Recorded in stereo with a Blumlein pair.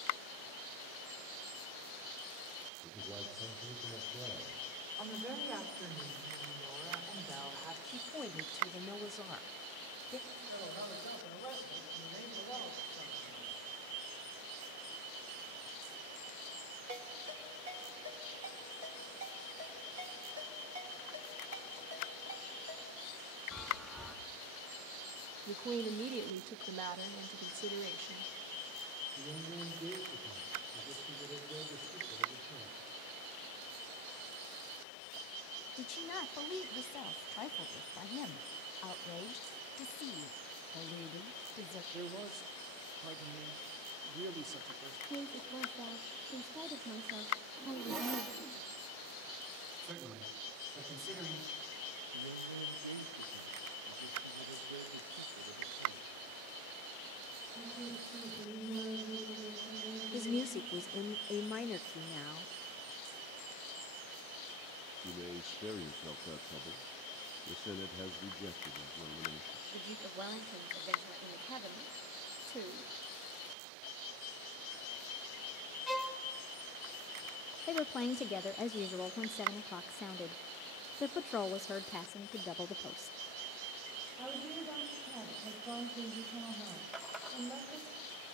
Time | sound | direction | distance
2.8 | a man speaking | 10° right | 7 m
5.0 | a woman speaking | 35° right | 4.5 m
7.8 | a woman speaking | 10° left | 1.2 m
10.3 | a man speaking | 60° right | 8 m
16.9 | a ringtone | 60° right | 3.5 m
23.5 | a chime | 5° right | 3 m
25.5 | a woman speaking | 45° right | 1.0 m
29.2 | a man speaking | 10° right | 5.5 m
35.8 | a woman speaking | 35° left | 0.9 m
41.9 | a man speaking | 30° right | 1.3 m
45.1 | a woman speaking | 25° right | 1.2 m
47.6 | a zipper | 30° right | 1.4 m
49.8 | a man speaking | 15° right | 6.5 m
52.1 | a man speaking | 65° right | 1.2 m
57.5 | a woman speaking | 15° right | 7.5 m
60.1 | a woman speaking | 25° left | 0.6 m
65.0 | a man speaking | 10° left | 0.5 m
69.7 | a woman speaking | 35° right | 1.3 m
75.9 | a violin | 5° right | 2.5 m
77.7 | a woman speaking | 20° left | 0.6 m
84.2 | a woman speaking | 10° right | 9 m
86.9 | a running tap | 20° right | 4.5 m